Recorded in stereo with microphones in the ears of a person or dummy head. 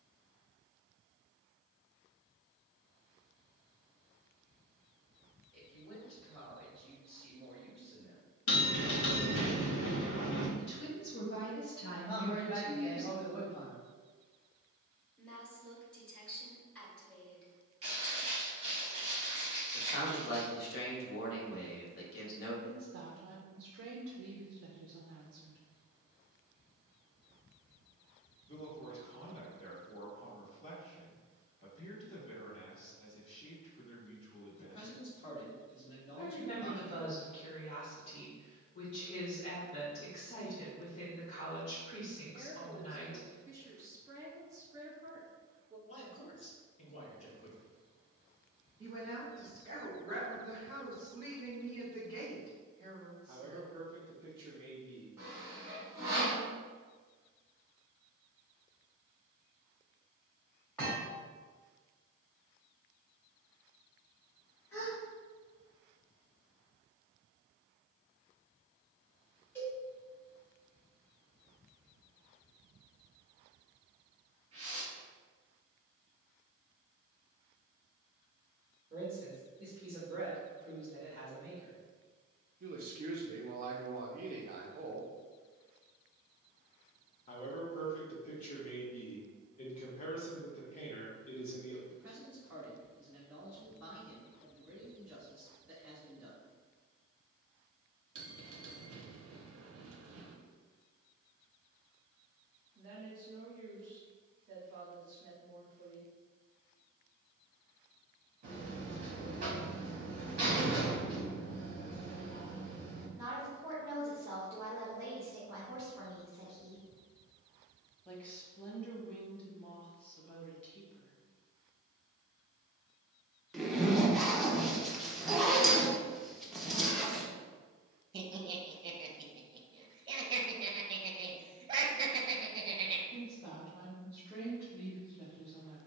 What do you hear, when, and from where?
5.5 s a woman speaking: 5° left (ahead or behind), 1.8 m
8.5 s a bell: 70° left (ahead or behind), 0.7 m
10.6 s a woman speaking: 55° left (ahead or behind), 1.1 m
12.1 s a man speaking: 40° right (ahead or behind), 1.9 m
15.2 s a woman speaking: 5° left (ahead or behind), 1.1 m
17.8 s chewing: 35° right (ahead or behind), 1.8 m
19.7 s a man speaking: 60° left (ahead or behind), 1.2 m
22.6 s a woman speaking: 60° right (ahead or behind), 0.6 m
28.5 s a man speaking: 40° left (ahead or behind), 1.0 m
34.6 s a man speaking: 45° left (ahead or behind), 1.0 m
36.2 s a woman speaking: 35° left (ahead or behind), 1.0 m
42.3 s a woman speaking: 20° right (ahead or behind), 0.5 m
45.9 s a man speaking: 45° left (ahead or behind), 0.9 m
48.8 s a woman speaking: 30° right (ahead or behind), 1.9 m
53.3 s a man speaking: 25° right (ahead or behind), 0.5 m
55.2 s sawing: 15° right (ahead or behind), 1.3 m
60.8 s a thud: 10° left (ahead or behind), 1.8 m
64.7 s a gasp: 15° left (ahead or behind), 1.2 m
69.5 s a cowbell: 10° left (ahead or behind), 1.7 m
74.5 s a whoosh: 40° right (ahead or behind), 2.0 m
78.9 s a man speaking: 15° right (ahead or behind), 1.5 m
82.6 s a man speaking: 45° right (ahead or behind), 0.6 m
87.3 s a man speaking: 45° left (ahead or behind), 0.8 m
91.9 s a man speaking: 10° right (ahead or behind), 1.4 m
98.2 s a bell: 75° right (ahead or behind), 0.6 m
102.8 s a woman speaking: 50° right (ahead or behind), 1.2 m
108.4 s a buzzer: 45° right (ahead or behind), 1.2 m
113.2 s a woman speaking: 20° right (ahead or behind), 1.4 m
118.0 s a woman speaking: 10° left (ahead or behind), 1.2 m
123.5 s a zipper: centre (ahead or behind), 0.6 m
128.1 s laughter: 30° right (ahead or behind), 0.7 m
133.1 s a woman speaking: 15° left (ahead or behind), 1.0 m